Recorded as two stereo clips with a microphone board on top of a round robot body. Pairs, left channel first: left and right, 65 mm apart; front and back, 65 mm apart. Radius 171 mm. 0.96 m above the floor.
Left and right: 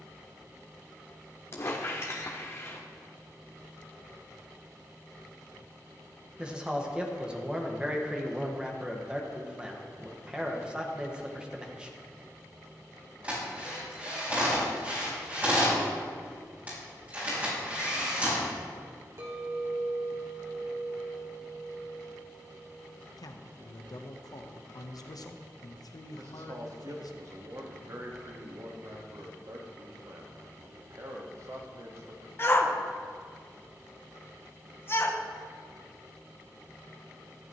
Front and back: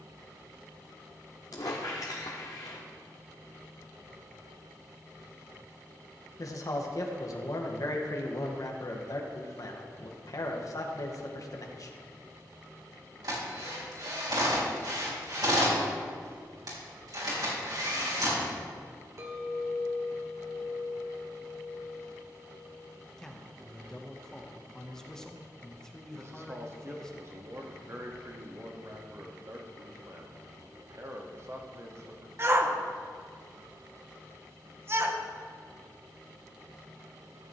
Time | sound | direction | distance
1.5 | a squeak | 40° left | 0.9 m
6.4 | a man speaking | 15° right | 1.7 m
13.2 | a drill | 160° right | 4.5 m
19.2 | a clink | 135° right | 2.5 m
23.2 | a man speaking | 80° left | 1.1 m
26.2 | a man speaking | 130° right | 1.6 m
32.4 | a shout | 135° left | 1.6 m